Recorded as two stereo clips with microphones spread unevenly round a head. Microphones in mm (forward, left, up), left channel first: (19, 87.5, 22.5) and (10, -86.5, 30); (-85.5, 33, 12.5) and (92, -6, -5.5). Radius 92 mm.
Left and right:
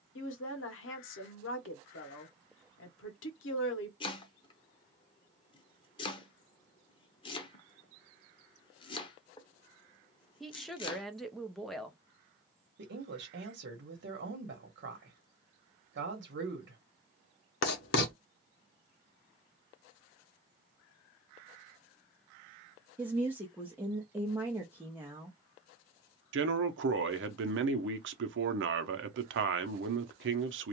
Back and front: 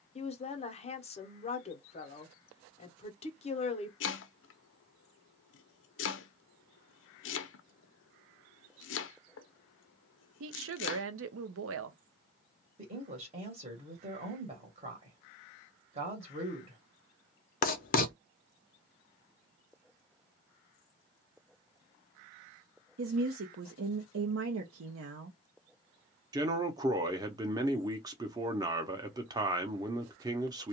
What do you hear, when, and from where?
0.1 s a woman speaking: 110° left, 0.8 m
4.0 s chopping: 150° left, 0.5 m
10.4 s a woman speaking: 5° right, 0.5 m
12.8 s a woman speaking: 70° right, 0.9 m
17.6 s writing: 125° left, 0.6 m
23.0 s a woman speaking: 15° right, 0.6 m
26.3 s a man speaking: 80° right, 0.6 m